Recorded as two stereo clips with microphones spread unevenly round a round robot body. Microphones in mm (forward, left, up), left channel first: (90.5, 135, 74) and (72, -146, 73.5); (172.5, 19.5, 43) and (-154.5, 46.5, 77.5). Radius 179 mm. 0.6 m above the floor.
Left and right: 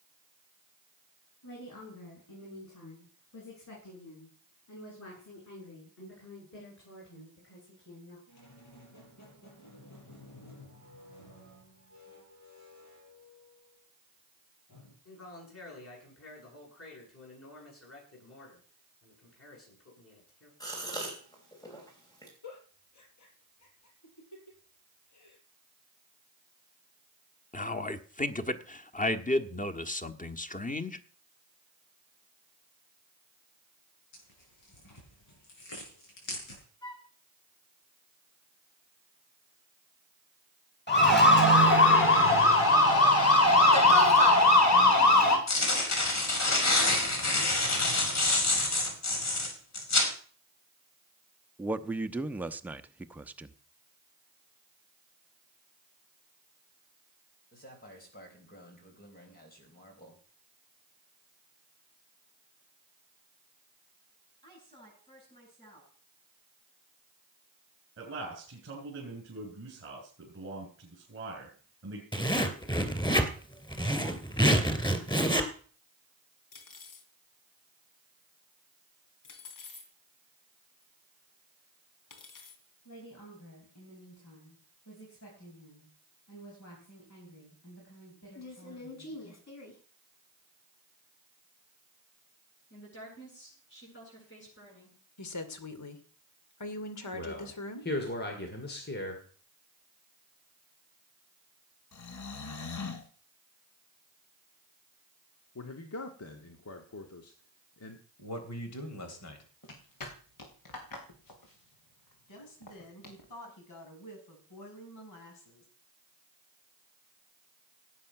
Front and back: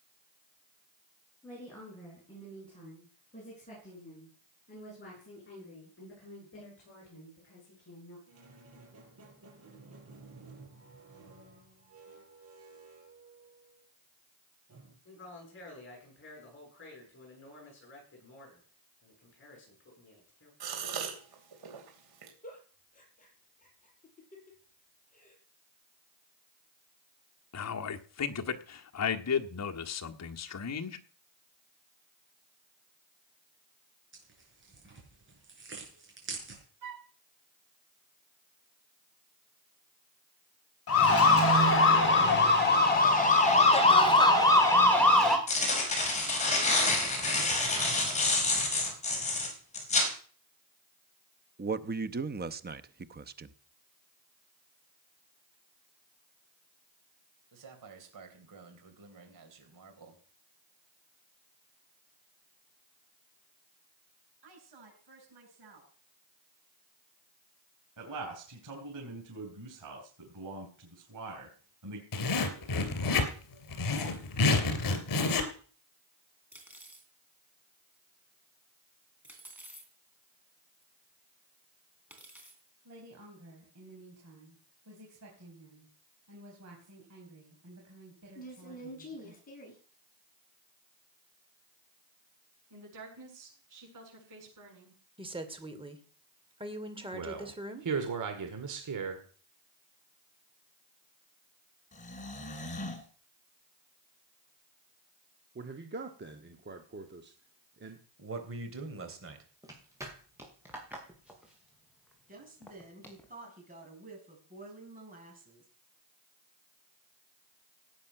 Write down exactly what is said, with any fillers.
Lady Ongar, in the meantime, was expecting him, and was waxing angry and becoming bitter toward him because he came not. Involuntarily, I compared the whole crater to an enormous erected mortar, and the comparison put me in a terrible... Now I think of it, I did notice something strange. What were you doing last night? He questioned. The sapphire spark had grown to a glimmering azure marble. I saw it first myself. At last, he tumbled him into a goose house that belonged to the squire, and the... Lady Ongar, in the meantime, was expecting him, and was waxing angry and becoming bitter toward him. It is an ingenious theory. In the darkness, she felt her face burning. He said sweetly, "Are you in charge well, of this room?" Here's where I give him a scare. What have you got then? Inquired Porthos. And what were you doing last night? Just then, he thought he got a whiff of boiling molasses.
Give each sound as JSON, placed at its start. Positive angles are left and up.
{"t": 1.4, "sound": "a woman speaking", "azimuth_deg": 80, "distance_m": 7.5}
{"t": 8.3, "sound": "a squeak", "azimuth_deg": 130, "distance_m": 5.0}
{"t": 15.1, "sound": "a man speaking", "azimuth_deg": 50, "distance_m": 9.5}
{"t": 20.6, "sound": "a gasp", "azimuth_deg": 165, "distance_m": 3.5}
{"t": 22.4, "sound": "a giggle", "azimuth_deg": 65, "distance_m": 5.0}
{"t": 27.5, "sound": "a man speaking", "azimuth_deg": 25, "distance_m": 1.4}
{"t": 34.1, "sound": "tearing paper", "azimuth_deg": 120, "distance_m": 6.0}
{"t": 36.8, "sound": "a flute", "azimuth_deg": 160, "distance_m": 1.5}
{"t": 40.9, "sound": "a siren", "azimuth_deg": 35, "distance_m": 4.5}
{"t": 45.5, "sound": "tearing paper", "azimuth_deg": 65, "distance_m": 5.0}
{"t": 51.6, "sound": "a man speaking", "azimuth_deg": -170, "distance_m": 0.8}
{"t": 57.5, "sound": "a man speaking", "azimuth_deg": 150, "distance_m": 4.0}
{"t": 64.4, "sound": "a woman speaking", "azimuth_deg": 160, "distance_m": 8.0}
{"t": 68.0, "sound": "a man speaking", "azimuth_deg": -145, "distance_m": 4.0}
{"t": 72.1, "sound": "a zipper", "azimuth_deg": 10, "distance_m": 2.5}
{"t": 76.5, "sound": "cutlery clinking", "azimuth_deg": 90, "distance_m": 3.0}
{"t": 82.8, "sound": "a woman speaking", "azimuth_deg": 130, "distance_m": 4.0}
{"t": 88.3, "sound": "a woman speaking", "azimuth_deg": 60, "distance_m": 7.5}
{"t": 92.7, "sound": "a woman speaking", "azimuth_deg": 145, "distance_m": 8.5}
{"t": 95.2, "sound": "a woman speaking", "azimuth_deg": 100, "distance_m": 2.5}
{"t": 97.1, "sound": "a man speaking", "azimuth_deg": 145, "distance_m": 2.0}
{"t": 101.9, "sound": "snoring", "azimuth_deg": 65, "distance_m": 2.0}
{"t": 105.5, "sound": "a man speaking", "azimuth_deg": 115, "distance_m": 1.4}
{"t": 108.2, "sound": "a man speaking", "azimuth_deg": 125, "distance_m": 3.5}
{"t": 109.6, "sound": "footsteps", "azimuth_deg": 95, "distance_m": 6.0}
{"t": 112.3, "sound": "a woman speaking", "azimuth_deg": 110, "distance_m": 6.0}